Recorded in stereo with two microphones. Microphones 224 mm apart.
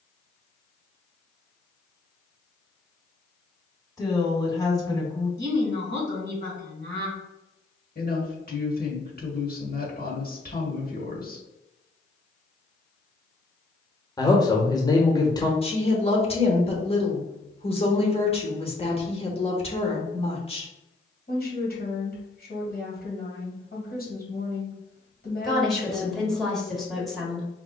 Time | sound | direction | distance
4.0 | a woman speaking | 15° left (ahead or behind) | 1.7 m
5.4 | a woman speaking | 60° left (ahead or behind) | 2.0 m
8.0 | a woman speaking | 45° left (ahead or behind) | 1.7 m
14.2 | a man speaking | 20° left (ahead or behind) | 0.9 m
15.6 | a woman speaking | 25° left (ahead or behind) | 1.2 m
21.3 | a woman speaking | 45° left (ahead or behind) | 1.7 m
25.4 | a woman speaking | centre (ahead or behind) | 1.4 m